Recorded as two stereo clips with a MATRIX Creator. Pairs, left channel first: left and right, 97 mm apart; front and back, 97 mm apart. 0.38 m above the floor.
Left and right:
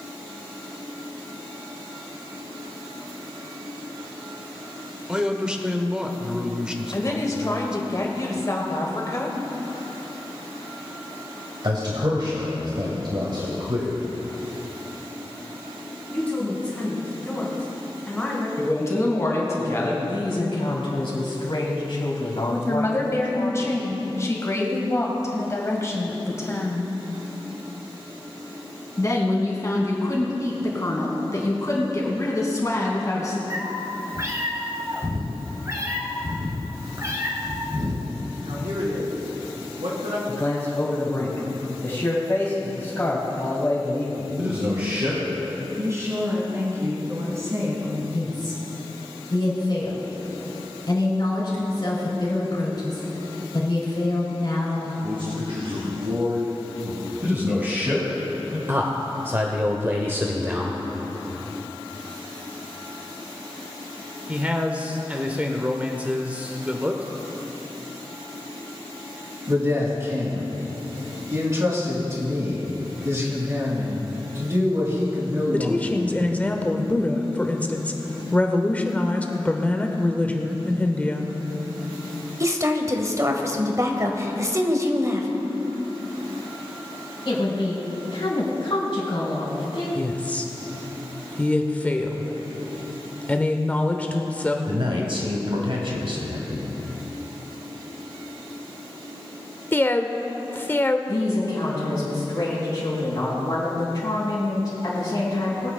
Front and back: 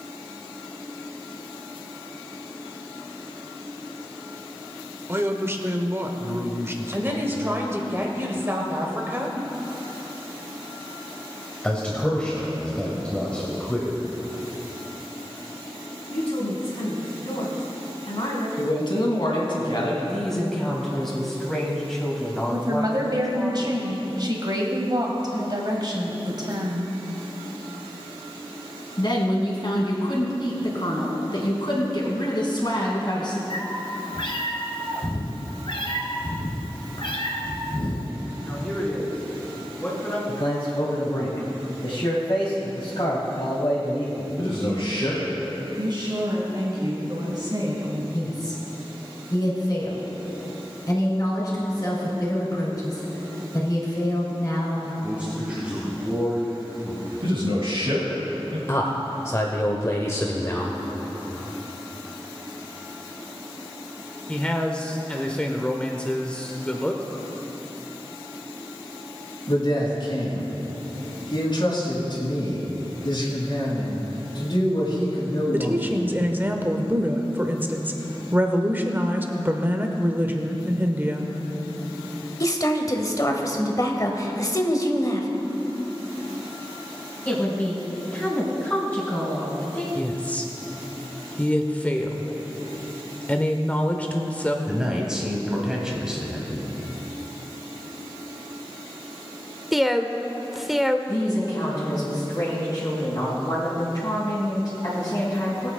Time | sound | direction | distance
5.1 | a man speaking | 160° right | 1.0 m
6.9 | a woman speaking | 125° left | 2.0 m
11.6 | a man speaking | 75° right | 1.7 m
16.1 | a woman speaking | 10° left | 2.5 m
18.6 | a man speaking | 30° left | 3 m
20.1 | a woman speaking | 85° left | 2.5 m
22.5 | a woman speaking | 145° left | 1.6 m
29.0 | a woman speaking | 35° left | 3 m
33.5 | a cat meowing | 30° right | 2.0 m
38.4 | a man speaking | 75° right | 3.5 m
40.3 | a man speaking | 30° left | 2.5 m
44.4 | a man speaking | 45° right | 4 m
45.8 | a woman speaking | 145° right | 4 m
48.1 | a woman speaking | 50° left | 3.5 m
55.0 | a man speaking | 105° right | 2.5 m
57.2 | a man speaking | 160° right | 4 m
58.7 | a man speaking | 40° right | 1.0 m
64.3 | a man speaking | 55° right | 0.9 m
69.5 | a man speaking | 35° right | 4.5 m
75.5 | a woman speaking | 140° left | 1.0 m
82.4 | a woman speaking | 40° right | 1.4 m
87.2 | a woman speaking | 70° left | 3.5 m
90.0 | a woman speaking | 45° left | 0.9 m
94.7 | a man speaking | 100° right | 1.9 m
99.7 | a woman speaking | 95° left | 0.8 m
101.1 | a woman speaking | 45° left | 3.5 m